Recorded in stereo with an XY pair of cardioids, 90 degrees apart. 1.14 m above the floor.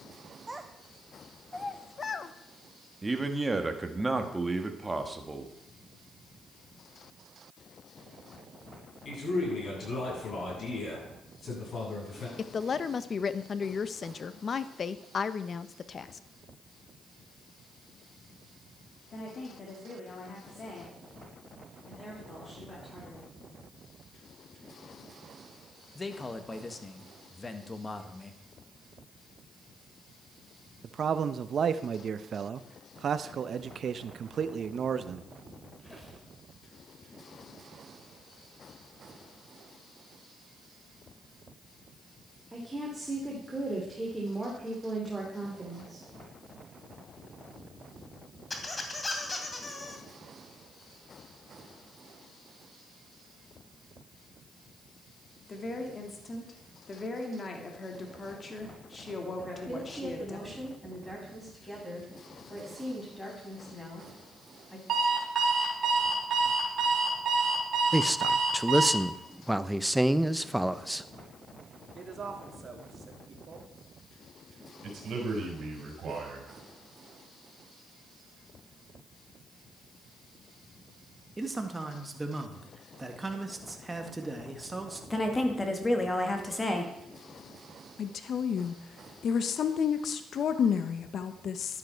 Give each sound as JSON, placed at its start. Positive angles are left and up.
{"t": 0.5, "sound": "a child speaking", "azimuth_deg": -20, "distance_m": 0.8}
{"t": 3.0, "sound": "a man speaking", "azimuth_deg": -20, "distance_m": 1.8}
{"t": 9.1, "sound": "a man speaking", "azimuth_deg": 50, "distance_m": 8.5}
{"t": 12.4, "sound": "a woman speaking", "azimuth_deg": 45, "distance_m": 0.7}
{"t": 19.1, "sound": "a woman speaking", "azimuth_deg": 50, "distance_m": 3.0}
{"t": 21.9, "sound": "a woman speaking", "azimuth_deg": 20, "distance_m": 5.5}
{"t": 25.9, "sound": "a man speaking", "azimuth_deg": 25, "distance_m": 1.5}
{"t": 30.8, "sound": "a man speaking", "azimuth_deg": -55, "distance_m": 0.8}
{"t": 35.8, "sound": "a squeak", "azimuth_deg": 10, "distance_m": 3.5}
{"t": 42.5, "sound": "a woman speaking", "azimuth_deg": -15, "distance_m": 3.0}
{"t": 48.5, "sound": "a squeak", "azimuth_deg": 25, "distance_m": 2.5}
{"t": 55.5, "sound": "a woman speaking", "azimuth_deg": 35, "distance_m": 2.5}
{"t": 59.4, "sound": "a woman speaking", "azimuth_deg": 0, "distance_m": 7.5}
{"t": 64.9, "sound": "an alarm clock", "azimuth_deg": -65, "distance_m": 3.5}
{"t": 67.9, "sound": "a man speaking", "azimuth_deg": -5, "distance_m": 0.7}
{"t": 71.9, "sound": "a woman speaking", "azimuth_deg": -45, "distance_m": 2.5}
{"t": 74.8, "sound": "a man speaking", "azimuth_deg": -65, "distance_m": 5.5}
{"t": 81.4, "sound": "a man speaking", "azimuth_deg": -20, "distance_m": 2.0}
{"t": 85.1, "sound": "a woman speaking", "azimuth_deg": 20, "distance_m": 2.5}
{"t": 88.0, "sound": "a woman speaking", "azimuth_deg": 60, "distance_m": 1.1}